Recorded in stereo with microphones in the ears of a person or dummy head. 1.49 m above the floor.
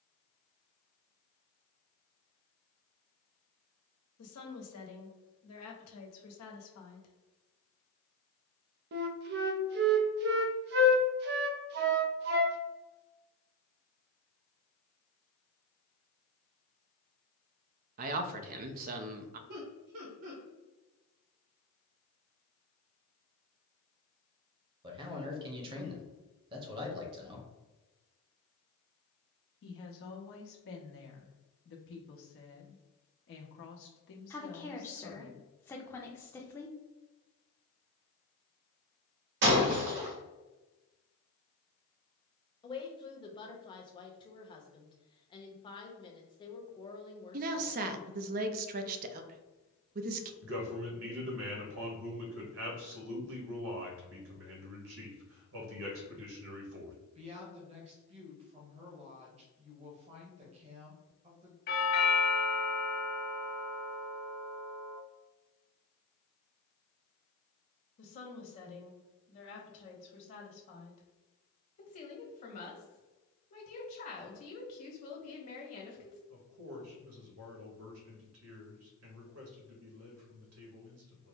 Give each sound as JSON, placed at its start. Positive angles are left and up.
{"t": 4.2, "sound": "a woman speaking", "side_deg": 80, "distance_m": 1.1}
{"t": 8.9, "sound": "a flute", "side_deg": -60, "distance_m": 0.5}
{"t": 18.0, "sound": "a man speaking", "side_deg": -45, "distance_m": 0.5}
{"t": 19.5, "sound": "laughter", "side_deg": -60, "distance_m": 0.8}
{"t": 24.8, "sound": "a man speaking", "side_deg": -30, "distance_m": 1.0}
{"t": 29.6, "sound": "a woman speaking", "side_deg": 65, "distance_m": 0.8}
{"t": 34.3, "sound": "a woman speaking", "side_deg": 10, "distance_m": 0.6}
{"t": 39.4, "sound": "breaking glass", "side_deg": -70, "distance_m": 1.7}
{"t": 42.6, "sound": "a woman speaking", "side_deg": 20, "distance_m": 0.7}
{"t": 47.3, "sound": "a woman speaking", "side_deg": -50, "distance_m": 0.5}
{"t": 50.4, "sound": "a man speaking", "side_deg": -75, "distance_m": 1.3}
{"t": 57.1, "sound": "a woman speaking", "side_deg": -35, "distance_m": 1.1}
{"t": 61.7, "sound": "a doorbell", "side_deg": 40, "distance_m": 1.3}
{"t": 68.0, "sound": "a woman speaking", "side_deg": 45, "distance_m": 1.0}
{"t": 71.8, "sound": "a woman speaking", "side_deg": 40, "distance_m": 1.1}
{"t": 76.3, "sound": "a man speaking", "side_deg": -80, "distance_m": 1.4}